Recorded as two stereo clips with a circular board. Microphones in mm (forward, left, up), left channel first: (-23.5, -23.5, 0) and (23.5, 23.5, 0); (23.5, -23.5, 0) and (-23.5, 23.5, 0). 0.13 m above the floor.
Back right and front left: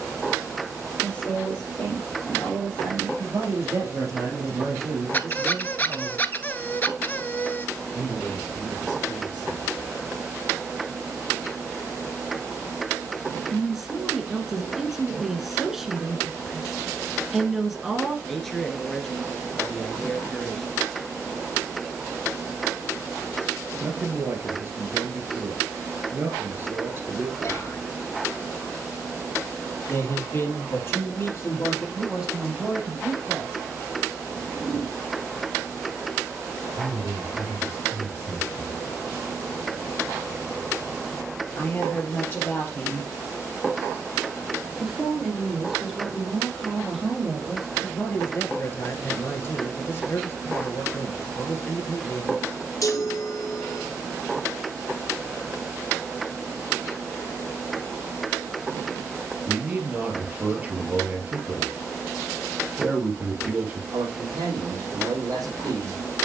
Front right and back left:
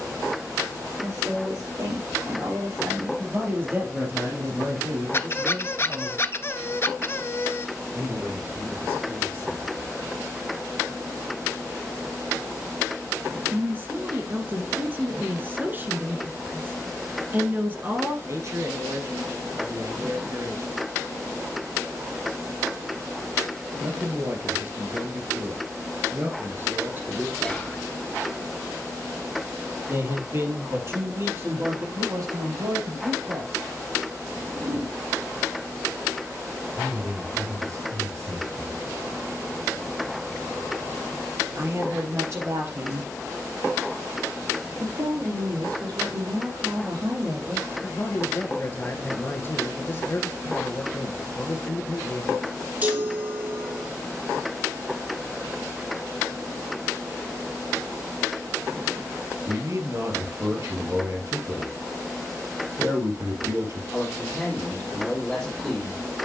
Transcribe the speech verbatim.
And so it was pink, and all of a sudden... His body was dead for a time, he was going through. He just really strong. And somebody else is intimately associated with this and knows all nature and origin of the idea of creation. Nothing more than it can bring you through it. Nothing for us to do. It has been for two weeks in Barker Wars to enjoy the book class. I have heard much about him. The form in English is what we now call a high level. His body was dead for a time, and mine too, but this nervous power worked in it. Almost independently. We need not refer to remote antiquity. There we could appeal to our companions, the no less pleased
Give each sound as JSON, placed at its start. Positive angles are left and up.
{"t": 1.0, "sound": "a woman speaking", "azimuth_deg": 165, "distance_m": 3.0}
{"t": 3.2, "sound": "a man speaking", "azimuth_deg": 80, "distance_m": 3.0}
{"t": 5.1, "sound": "a squeak", "azimuth_deg": -85, "distance_m": 0.5}
{"t": 7.9, "sound": "a man speaking", "azimuth_deg": 165, "distance_m": 4.0}
{"t": 13.5, "sound": "a woman speaking", "azimuth_deg": 130, "distance_m": 1.4}
{"t": 18.2, "sound": "a man speaking", "azimuth_deg": 140, "distance_m": 1.7}
{"t": 23.8, "sound": "a man speaking", "azimuth_deg": 90, "distance_m": 1.8}
{"t": 27.4, "sound": "whispering", "azimuth_deg": -115, "distance_m": 2.0}
{"t": 29.9, "sound": "a man speaking", "azimuth_deg": 180, "distance_m": 3.5}
{"t": 31.9, "sound": "a man speaking", "azimuth_deg": 120, "distance_m": 5.0}
{"t": 34.3, "sound": "a whoosh", "azimuth_deg": 110, "distance_m": 3.0}
{"t": 36.8, "sound": "a man speaking", "azimuth_deg": 100, "distance_m": 3.0}
{"t": 41.5, "sound": "a woman speaking", "azimuth_deg": 170, "distance_m": 3.0}
{"t": 44.8, "sound": "a woman speaking", "azimuth_deg": 130, "distance_m": 3.5}
{"t": 47.8, "sound": "a man speaking", "azimuth_deg": -90, "distance_m": 2.0}
{"t": 52.8, "sound": "a chime", "azimuth_deg": -165, "distance_m": 3.0}
{"t": 59.5, "sound": "a man speaking", "azimuth_deg": 105, "distance_m": 2.5}
{"t": 63.9, "sound": "a man speaking", "azimuth_deg": 35, "distance_m": 4.0}